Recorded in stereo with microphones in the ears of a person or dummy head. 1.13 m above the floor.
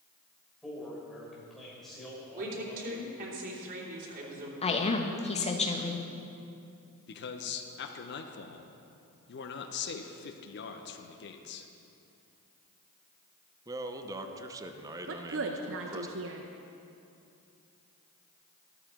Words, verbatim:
We take two and see three newspapers a week. I am, he said gently. Because after nightfall, you are not safe fifty yards from the gates. Well, Doctor said night. What good can I do here?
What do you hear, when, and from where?
0.6 s a man speaking: 5° right (ahead or behind), 4 m
2.4 s a woman speaking: 40° right (ahead or behind), 3.5 m
4.6 s a woman speaking: 30° left (ahead or behind), 1.2 m
7.1 s a man speaking: 50° left (ahead or behind), 1.0 m
13.7 s a man speaking: 15° right (ahead or behind), 0.9 m
15.1 s a woman speaking: 65° right (ahead or behind), 0.8 m